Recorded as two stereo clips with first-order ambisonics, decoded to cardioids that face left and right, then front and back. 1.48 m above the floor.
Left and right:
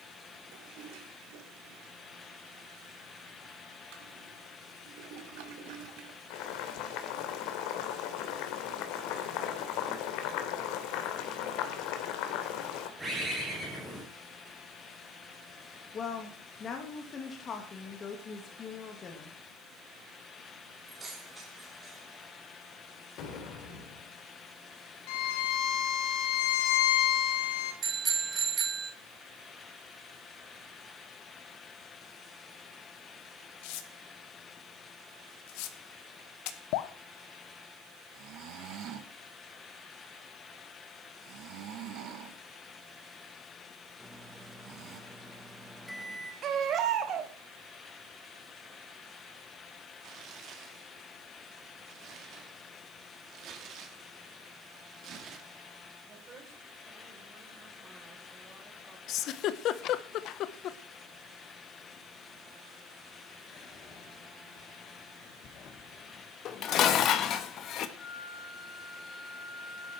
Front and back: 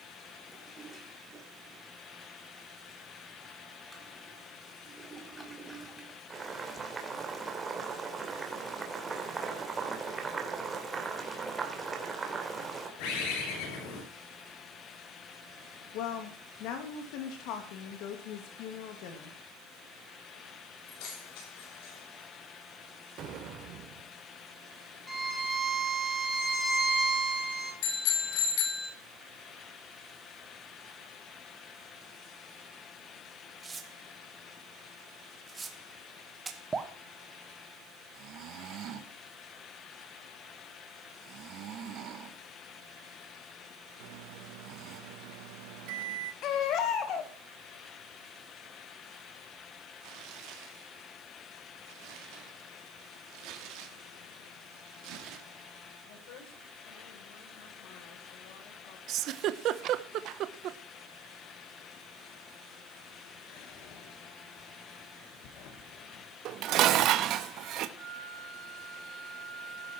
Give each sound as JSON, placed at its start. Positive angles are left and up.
{"t": 0.5, "sound": "a toilet flushing", "azimuth_deg": -90, "distance_m": 3.0}
{"t": 6.3, "sound": "boiling", "azimuth_deg": 105, "distance_m": 2.5}
{"t": 13.0, "sound": "a bird", "azimuth_deg": -5, "distance_m": 7.5}
{"t": 15.9, "sound": "a woman speaking", "azimuth_deg": 25, "distance_m": 2.5}
{"t": 20.9, "sound": "keys jangling", "azimuth_deg": -10, "distance_m": 6.0}
{"t": 23.2, "sound": "an explosion", "azimuth_deg": 130, "distance_m": 3.0}
{"t": 25.1, "sound": "a violin", "azimuth_deg": 85, "distance_m": 3.5}
{"t": 27.8, "sound": "a bicycle bell", "azimuth_deg": -25, "distance_m": 3.5}
{"t": 33.6, "sound": "tearing paper", "azimuth_deg": 100, "distance_m": 2.0}
{"t": 36.7, "sound": "dripping", "azimuth_deg": 105, "distance_m": 1.2}
{"t": 38.1, "sound": "snoring", "azimuth_deg": -130, "distance_m": 1.6}
{"t": 44.0, "sound": "a microwave", "azimuth_deg": 180, "distance_m": 1.5}
{"t": 46.4, "sound": "a baby crying", "azimuth_deg": -40, "distance_m": 2.5}
{"t": 50.0, "sound": "tearing paper", "azimuth_deg": -145, "distance_m": 2.0}
{"t": 56.0, "sound": "a woman speaking", "azimuth_deg": -15, "distance_m": 8.0}
{"t": 59.1, "sound": "a giggle", "azimuth_deg": 135, "distance_m": 0.9}
{"t": 63.5, "sound": "whispering", "azimuth_deg": 30, "distance_m": 1.9}
{"t": 66.5, "sound": "dishes clattering", "azimuth_deg": 140, "distance_m": 1.3}
{"t": 68.0, "sound": "a flute", "azimuth_deg": 145, "distance_m": 2.5}